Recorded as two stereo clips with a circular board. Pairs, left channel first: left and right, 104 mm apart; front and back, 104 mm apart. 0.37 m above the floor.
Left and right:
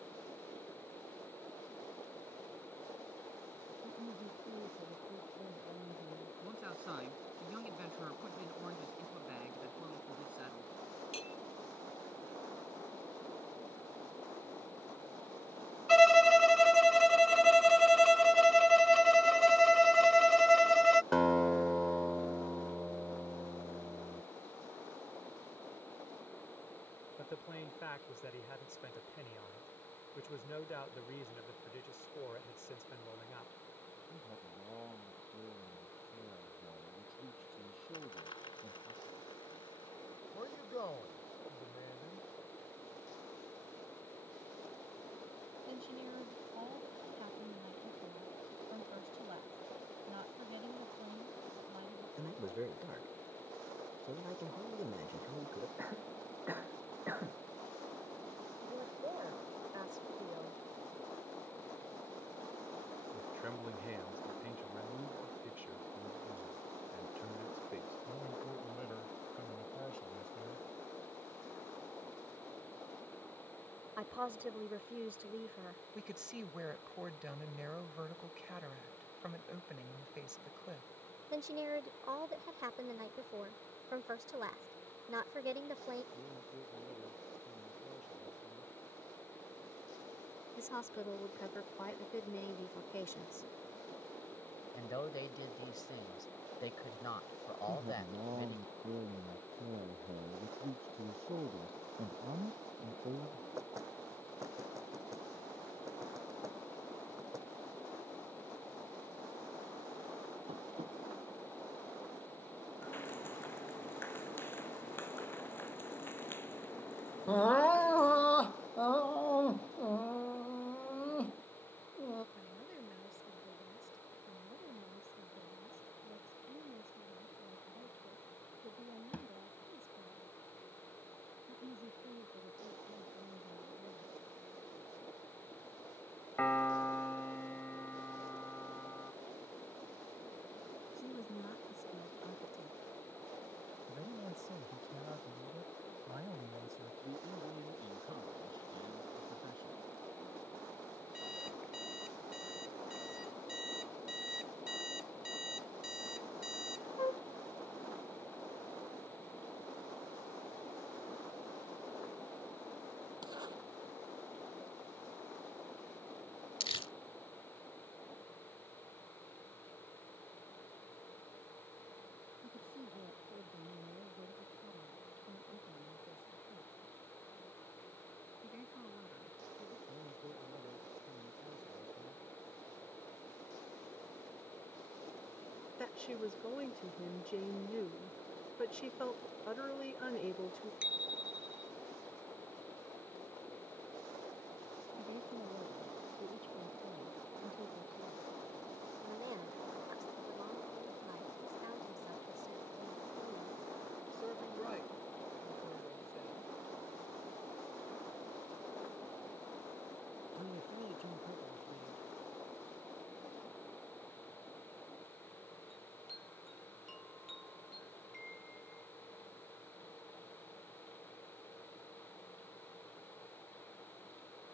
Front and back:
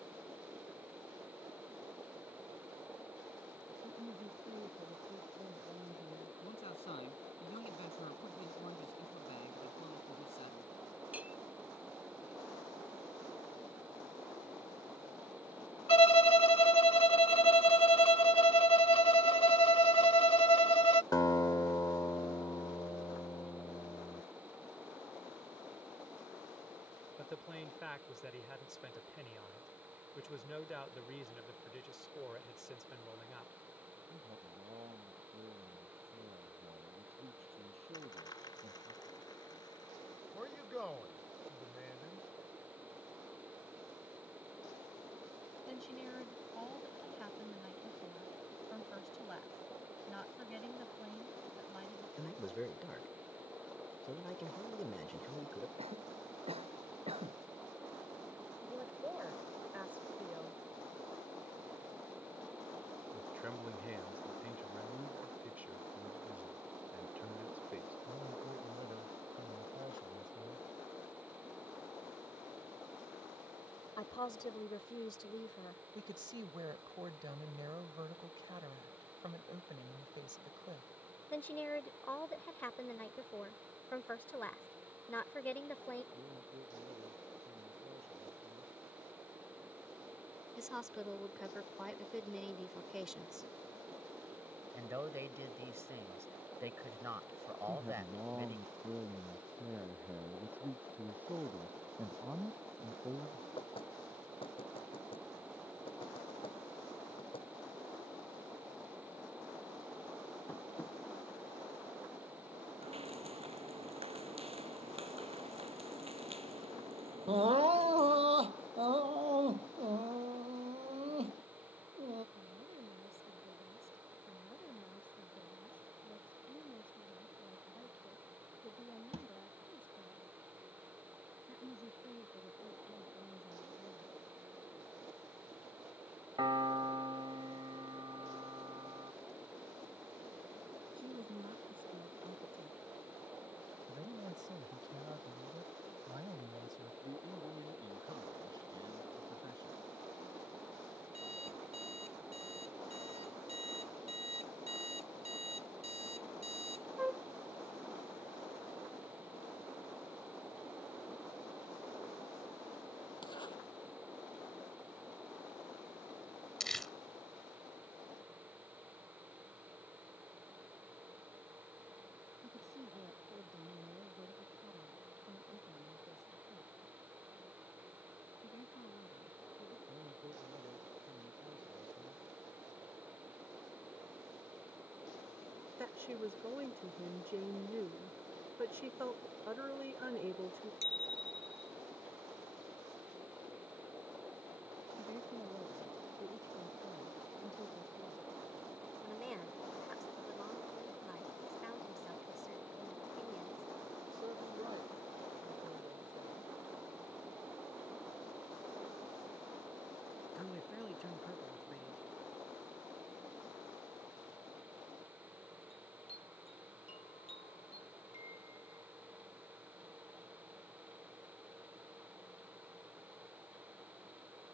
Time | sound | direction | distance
3.8 | a woman speaking | 125° right | ?
6.4 | a man speaking | 15° right | ?
11.1 | a bell | 105° left | ?
15.9 | a violin | straight ahead | ?
21.1 | a guitar | 5° left | ?
27.2 | a man speaking | 105° left | ?
34.1 | a man speaking | 175° right | ?
37.9 | a dropped coin | 50° left | ?
40.3 | a man speaking | 85° left | ?
45.7 | a woman speaking | 85° right | ?
52.2 | a man speaking | 80° right | ?
55.8 | a cough | 160° right | ?
58.6 | a woman speaking | 110° right | ?
63.1 | a man speaking | 130° right | ?
68.1 | a man speaking | 165° left | ?
74.0 | a woman speaking | 20° right | ?
76.0 | a woman speaking | 170° right | ?
81.3 | a woman speaking | 60° right | ?
86.1 | a man speaking | 175° right | ?
90.6 | a woman speaking | 105° left | ?
94.7 | a man speaking | 125° left | ?
97.7 | a man speaking | 105° right | ?
103.6 | knocking | 30° right | ?
110.5 | tapping | 70° right | ?
112.8 | dripping | 160° left | ?
117.3 | crying | 165° left | ?
122.3 | a woman speaking | straight behind | ?
124.3 | a woman speaking | 75° right | ?
129.1 | a thud | 165° left | ?
131.5 | a woman speaking | 90° right | ?
136.4 | a piano | 160° left | ?
140.9 | a woman speaking | 145° left | ?
143.9 | a man speaking | 140° right | ?
147.0 | a man speaking | 130° right | ?
151.1 | an alarm clock | 175° right | ?
157.0 | a flute | 105° left | ?
163.2 | a zipper | 40° right | ?
166.6 | crumpling | 85° left | ?
172.4 | a woman speaking | 120° right | ?
178.4 | a woman speaking | 10° right | ?
179.9 | a man speaking | 135° right | ?
185.8 | a woman speaking | 155° left | ?
190.8 | a bicycle bell | 10° right | ?
195.0 | a woman speaking | 120° right | ?
199.0 | a woman speaking | 95° right | ?
204.1 | a woman speaking | 170° left | ?
210.3 | a man speaking | 85° right | ?
215.7 | a chime | straight ahead | ?